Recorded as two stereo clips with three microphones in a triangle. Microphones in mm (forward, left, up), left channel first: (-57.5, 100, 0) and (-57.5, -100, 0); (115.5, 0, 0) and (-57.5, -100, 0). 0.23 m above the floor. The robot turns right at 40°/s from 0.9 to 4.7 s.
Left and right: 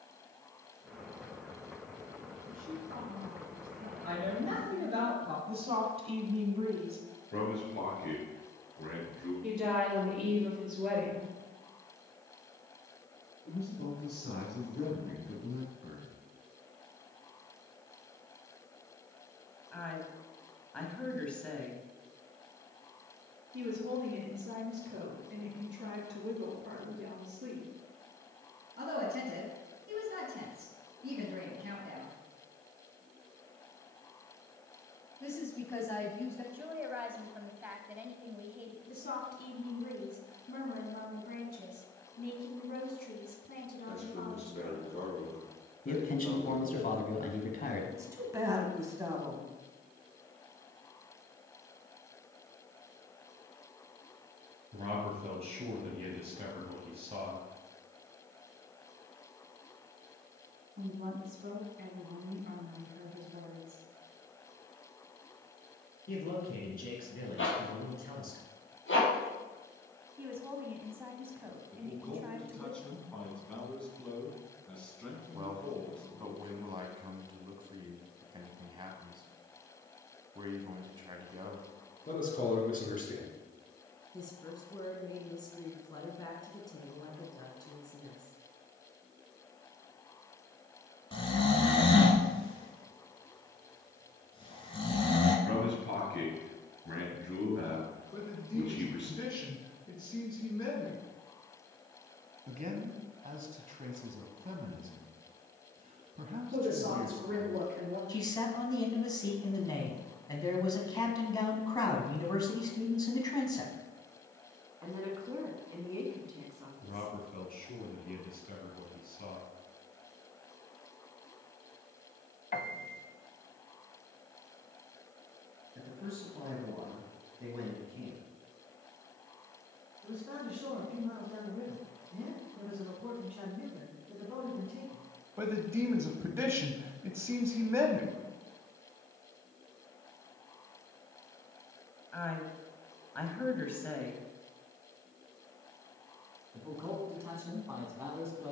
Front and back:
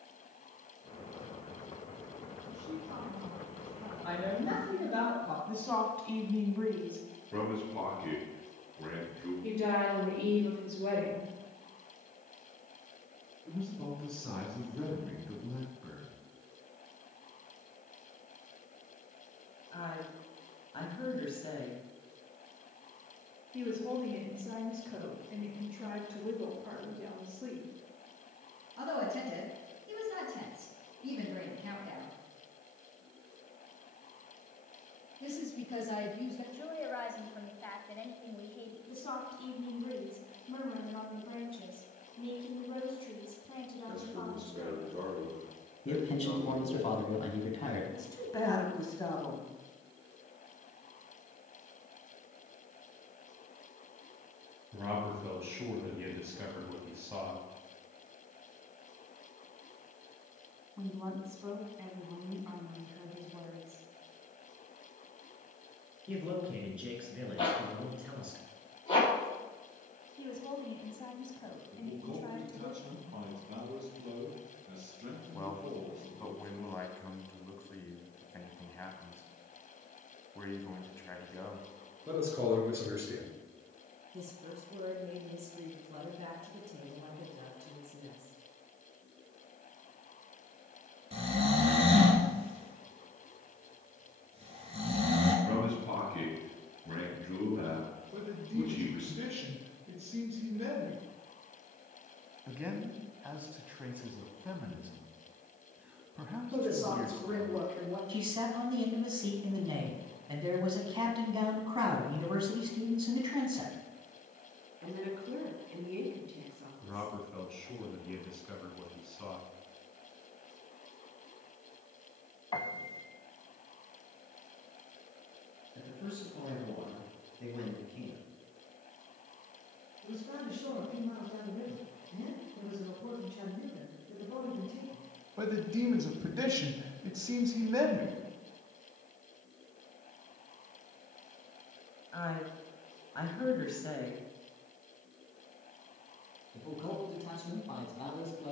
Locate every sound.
2.5 s a woman speaking: 120° right, 1.9 m; by 5.0 s 30° right, 1.9 m
4.0 s a woman speaking: 50° right, 4 m; by 5.4 s 25° right, 4 m
5.5 s a woman speaking: 45° right, 1.8 m
7.3 s a man speaking: 115° left, 3.5 m
9.4 s a woman speaking: 5° right, 4 m
13.4 s a man speaking: 115° left, 2.5 m
19.7 s a woman speaking: 15° left, 1.7 m
23.5 s a woman speaking: 70° right, 3.5 m
28.8 s a woman speaking: 105° right, 2 m
35.2 s a woman speaking: 25° left, 1.2 m
36.5 s a woman speaking: 25° right, 1.0 m
38.9 s a woman speaking: 85° left, 1.9 m
43.9 s a man speaking: 145° left, 4 m
45.9 s a man speaking: 70° left, 1.4 m
47.9 s a woman speaking: 25° right, 1.6 m
54.7 s a man speaking: 85° right, 1.8 m
60.8 s a woman speaking: 80° right, 1.8 m
66.1 s a man speaking: 125° left, 3 m
67.4 s a zipper: 95° left, 3.5 m
70.2 s a woman speaking: 20° right, 1.2 m
71.7 s a man speaking: 175° left, 2.5 m
75.3 s a man speaking: 40° right, 1.2 m
82.1 s a man speaking: 135° left, 2.5 m
84.1 s a woman speaking: 160° left, 2.5 m
91.1 s snoring: 155° left, 1.3 m
95.5 s a man speaking: 75° left, 3.5 m
98.1 s a man speaking: 155° left, 3 m
102.5 s a man speaking: 70° right, 1.2 m
106.5 s a woman speaking: 70° right, 2.5 m
108.1 s a man speaking: 155° left, 1.7 m
114.8 s a woman speaking: 160° right, 2 m
116.8 s a man speaking: 115° left, 2 m
122.5 s a piano: 85° left, 0.7 m
125.8 s a man speaking: 20° right, 4.5 m
130.0 s a man speaking: 10° right, 2.5 m
135.4 s a man speaking: 135° right, 1.1 m
142.1 s a woman speaking: 35° left, 1.2 m
146.5 s a man speaking: 15° right, 2 m